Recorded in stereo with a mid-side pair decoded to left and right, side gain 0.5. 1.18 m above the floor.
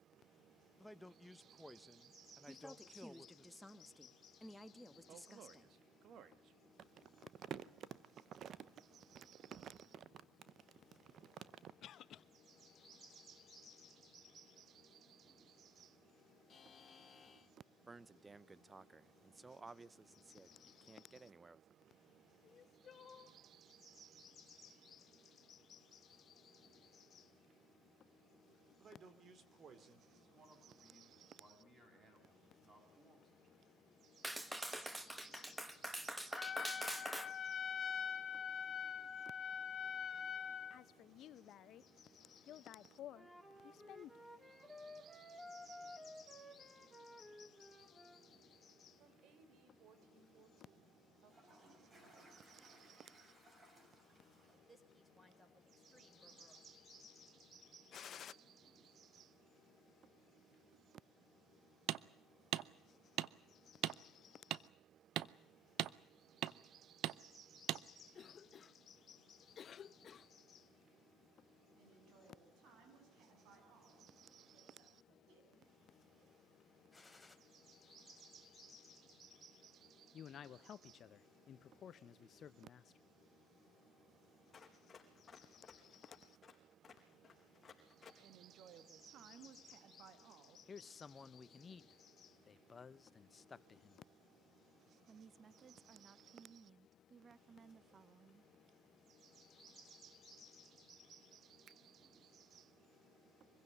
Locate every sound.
0.8 s a man speaking: 5° left, 1.2 m
2.5 s a woman speaking: 5° left, 1.4 m
5.1 s a man speaking: 60° right, 2.0 m
6.8 s crumpling: 55° right, 0.9 m
11.8 s a cough: 60° left, 1.3 m
16.5 s a buzzer: 45° left, 1.5 m
17.9 s a man speaking: 20° right, 0.7 m
22.4 s crying: 40° left, 4.5 m
28.8 s a man speaking: 45° right, 3 m
30.1 s a man speaking: 30° right, 9.5 m
34.2 s a clap: 10° right, 1.5 m
36.3 s a trumpet: 40° left, 4 m
40.7 s a woman speaking: 65° left, 0.9 m
43.2 s a flute: straight ahead, 3 m
49.0 s a woman speaking: 70° right, 4 m
51.3 s a toilet flushing: 25° right, 7 m
54.7 s a woman speaking: 10° right, 4.5 m
57.9 s a gunshot: 55° left, 0.6 m
61.9 s hammering: 65° right, 0.6 m
68.1 s a cough: 45° left, 0.7 m
71.8 s a woman speaking: 70° right, 9.5 m
76.9 s a gunshot: 15° left, 2.5 m
80.1 s a man speaking: 50° left, 0.7 m
84.5 s running footsteps: 30° left, 4 m
88.2 s a woman speaking: 60° right, 2.0 m
90.7 s a man speaking: 35° left, 1.0 m
95.1 s a woman speaking: 40° right, 0.7 m
101.7 s a finger snap: 55° right, 1.3 m